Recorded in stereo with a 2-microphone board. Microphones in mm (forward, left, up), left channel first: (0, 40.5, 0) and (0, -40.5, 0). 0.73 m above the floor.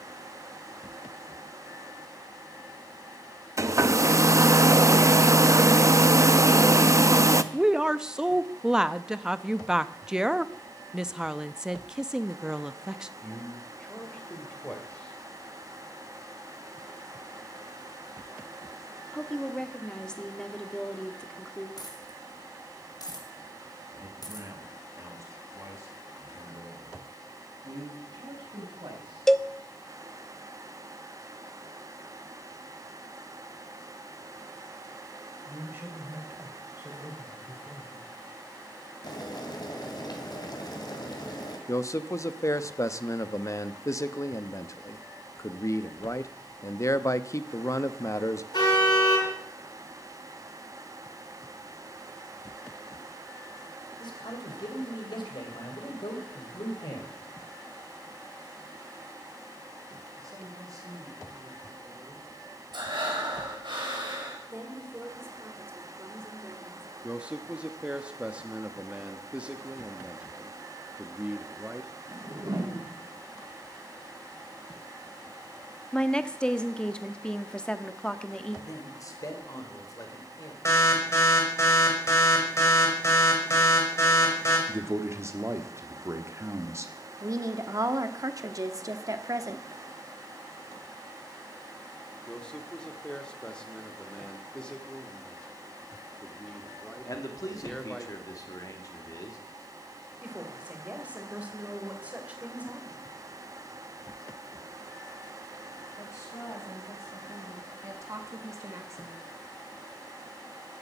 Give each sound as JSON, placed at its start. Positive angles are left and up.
{"t": 3.6, "sound": "a hair dryer", "side_deg": -40, "distance_m": 0.5}
{"t": 7.5, "sound": "a woman speaking", "side_deg": -10, "distance_m": 0.5}
{"t": 13.2, "sound": "a man speaking", "side_deg": 15, "distance_m": 2.5}
{"t": 19.1, "sound": "a woman speaking", "side_deg": 10, "distance_m": 1.2}
{"t": 21.8, "sound": "a dropped coin", "side_deg": 55, "distance_m": 2.0}
{"t": 23.9, "sound": "a man speaking", "side_deg": -40, "distance_m": 4.5}
{"t": 27.6, "sound": "a man speaking", "side_deg": -80, "distance_m": 6.0}
{"t": 29.3, "sound": "a cowbell", "side_deg": 5, "distance_m": 0.5}
{"t": 35.5, "sound": "a man speaking", "side_deg": -30, "distance_m": 3.0}
{"t": 39.0, "sound": "boiling", "side_deg": 60, "distance_m": 2.0}
{"t": 41.7, "sound": "a man speaking", "side_deg": 40, "distance_m": 0.6}
{"t": 48.5, "sound": "a car horn", "side_deg": 65, "distance_m": 5.5}
{"t": 54.0, "sound": "a man speaking", "side_deg": 75, "distance_m": 4.0}
{"t": 60.2, "sound": "a man speaking", "side_deg": -45, "distance_m": 4.0}
{"t": 62.7, "sound": "breathing", "side_deg": -75, "distance_m": 4.0}
{"t": 64.5, "sound": "a woman speaking", "side_deg": -30, "distance_m": 3.0}
{"t": 67.0, "sound": "a man speaking", "side_deg": -15, "distance_m": 0.9}
{"t": 72.1, "sound": "a whoosh", "side_deg": -45, "distance_m": 2.0}
{"t": 75.9, "sound": "a woman speaking", "side_deg": 10, "distance_m": 0.9}
{"t": 78.7, "sound": "a man speaking", "side_deg": 45, "distance_m": 2.5}
{"t": 80.7, "sound": "an alarm", "side_deg": 35, "distance_m": 4.5}
{"t": 84.7, "sound": "a man speaking", "side_deg": -35, "distance_m": 1.3}
{"t": 87.2, "sound": "a woman speaking", "side_deg": -45, "distance_m": 1.1}
{"t": 92.3, "sound": "a man speaking", "side_deg": 10, "distance_m": 1.7}
{"t": 97.1, "sound": "a man speaking", "side_deg": 50, "distance_m": 1.9}
{"t": 100.2, "sound": "a woman speaking", "side_deg": -20, "distance_m": 2.5}
{"t": 106.0, "sound": "a woman speaking", "side_deg": 45, "distance_m": 4.0}
{"t": 107.8, "sound": "a woman speaking", "side_deg": -40, "distance_m": 1.4}